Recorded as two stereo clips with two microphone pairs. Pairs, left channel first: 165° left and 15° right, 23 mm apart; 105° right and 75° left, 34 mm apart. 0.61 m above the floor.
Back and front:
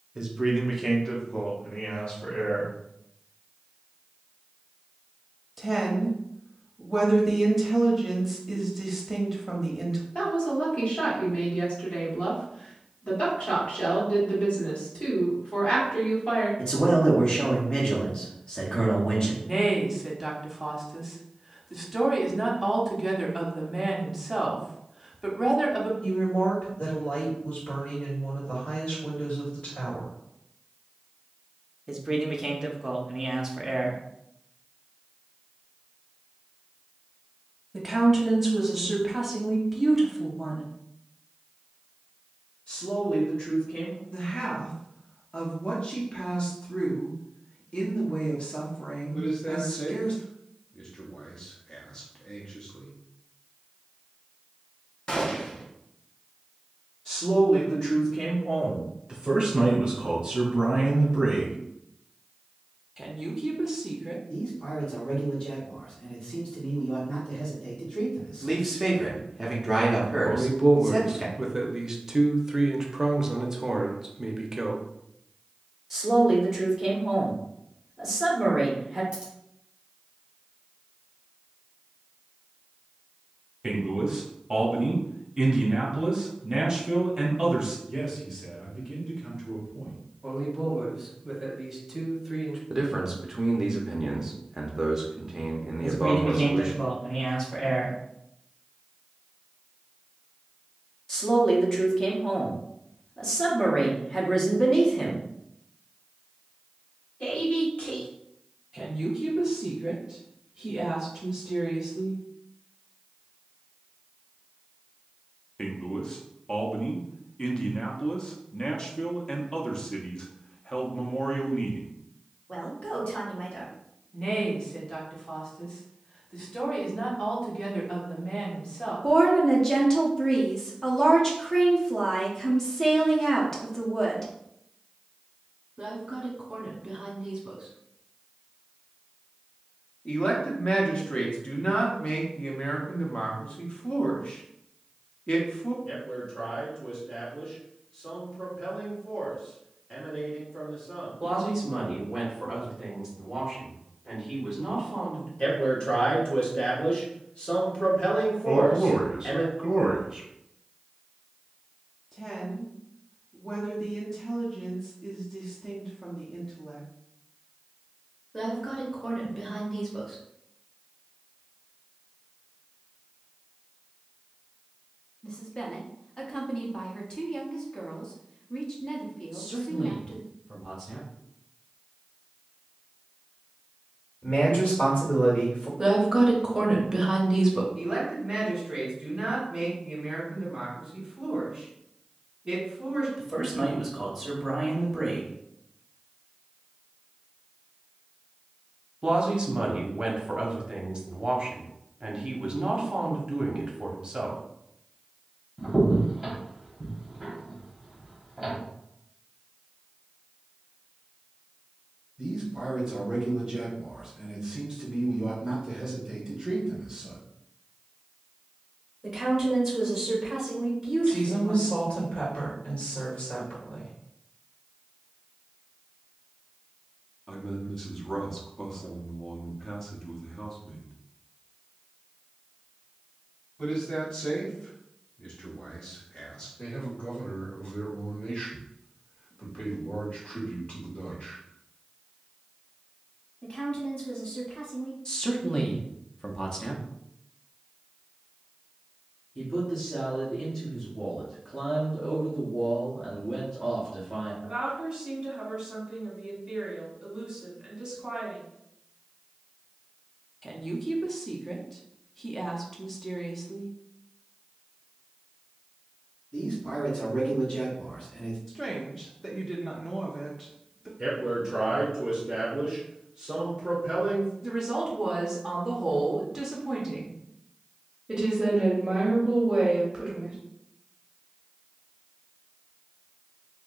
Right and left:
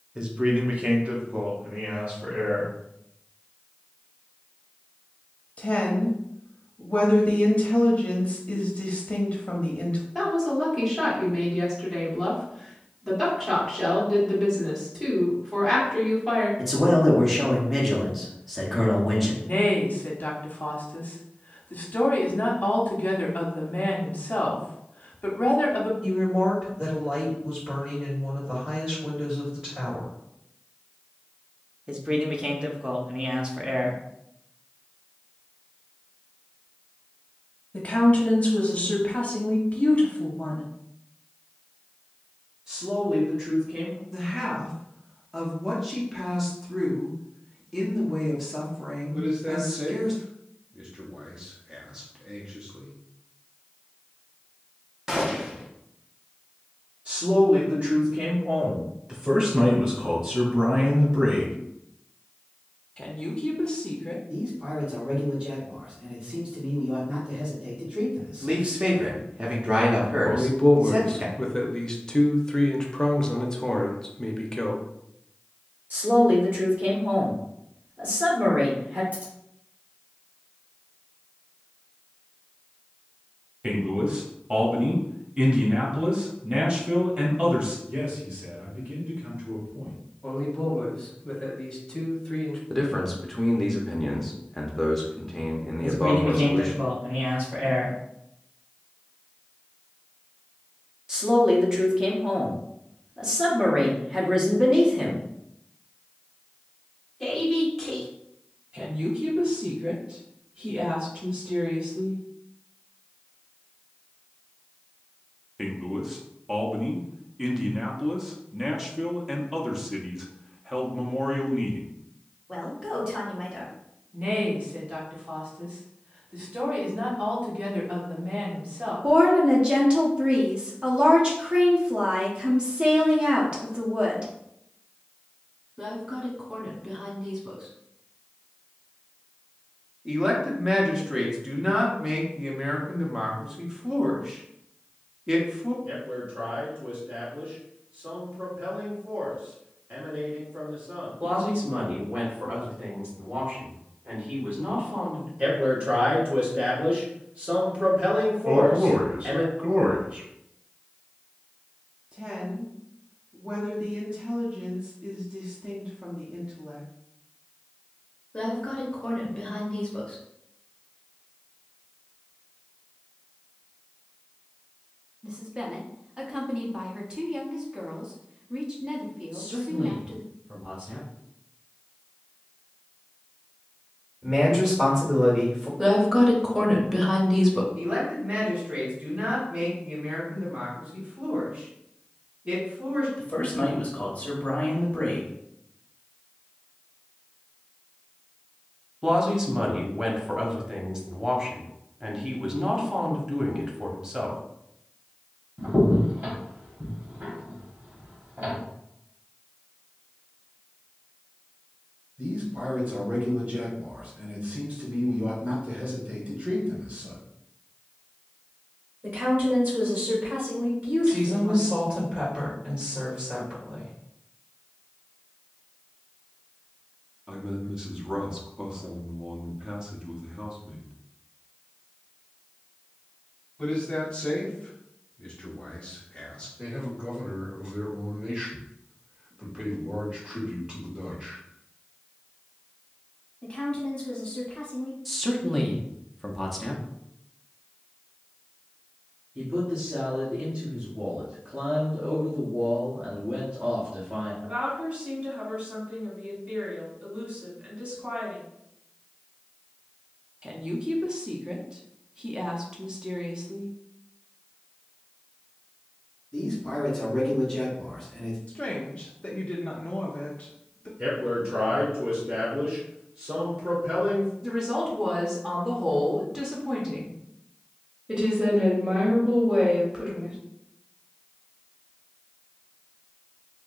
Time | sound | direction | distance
0.1 | a man speaking | 20° left | 0.7 m
5.6 | a woman speaking | 100° right | 0.9 m
10.2 | a woman speaking | 155° left | 1.8 m
16.6 | a man speaking | 160° left | 1.0 m
19.4 | a woman speaking | 105° right | 1.0 m
26.0 | a woman speaking | 135° left | 1.9 m
31.9 | a man speaking | 35° left | 0.7 m
37.7 | a woman speaking | 85° right | 0.8 m
42.7 | a woman speaking | 140° left | 1.1 m
44.1 | a woman speaking | 165° left | 0.9 m
49.1 | a man speaking | 125° left | 0.7 m
55.1 | a gunshot | 140° left | 0.9 m
57.0 | a woman speaking | 95° left | 1.5 m
59.1 | a man speaking | 40° left | 1.2 m
63.0 | a woman speaking | 80° right | 0.6 m
64.3 | a man speaking | 125° left | 1.5 m
68.4 | a man speaking | 55° left | 0.8 m
70.2 | a man speaking | 55° right | 0.6 m
75.9 | a woman speaking | 65° left | 1.6 m
79.1 | scissors | 45° left | 1.6 m
83.6 | a man speaking | 35° left | 1.3 m
87.9 | a man speaking | 85° left | 1.7 m
90.2 | a man speaking | 70° right | 1.1 m
92.7 | a man speaking | 20° right | 0.6 m
95.8 | a man speaking | 100° left | 2.0 m
101.1 | a woman speaking | 120° left | 0.9 m
107.2 | a woman speaking | 160° left | 1.7 m
108.7 | a woman speaking | 45° left | 1.3 m
115.6 | a man speaking | 150° left | 0.6 m
122.5 | a woman speaking | 140° left | 1.8 m
124.1 | a woman speaking | 110° left | 1.5 m
129.0 | a woman speaking | 95° left | 1.0 m
135.8 | a woman speaking | 20° left | 1.2 m
140.1 | a man speaking | 145° left | 0.9 m
145.8 | a man speaking | 105° left | 1.9 m
151.2 | a woman speaking | 65° left | 1.9 m
155.4 | a man speaking | 125° left | 1.5 m
158.4 | a man speaking | 40° left | 1.3 m
162.1 | a woman speaking | 95° left | 0.8 m
168.3 | a woman speaking | 130° right | 1.3 m
175.2 | a woman speaking | 130° left | 0.8 m
179.3 | a man speaking | 55° left | 1.4 m
184.2 | a man speaking | 155° left | 1.9 m
185.8 | a woman speaking | 5° left | 0.8 m
187.7 | a man speaking | 40° left | 1.9 m
193.2 | a man speaking | 115° right | 1.0 m
199.0 | a woman speaking | 10° left | 0.9 m
205.6 | a crack | 70° left | 1.6 m
212.2 | a man speaking | 45° left | 1.6 m
219.0 | a woman speaking | 60° left | 1.8 m
221.0 | a woman speaking | 135° left | 1.8 m
227.3 | a man speaking | 105° left | 0.7 m
233.6 | a man speaking | 155° right | 1.3 m
236.6 | a man speaking | 135° left | 1.5 m
243.4 | a woman speaking | 160° right | 1.4 m
245.1 | a man speaking | 170° left | 0.6 m
249.3 | a man speaking | 90° left | 0.9 m
254.4 | a woman speaking | 40° left | 1.9 m
260.4 | a woman speaking | 85° left | 0.6 m
266.3 | a man speaking | 175° right | 1.5 m
268.5 | a woman speaking | 125° right | 0.6 m
271.0 | a man speaking | 60° left | 1.6 m
274.4 | a woman speaking | 35° left | 0.8 m
278.1 | a woman speaking | 20° left | 0.9 m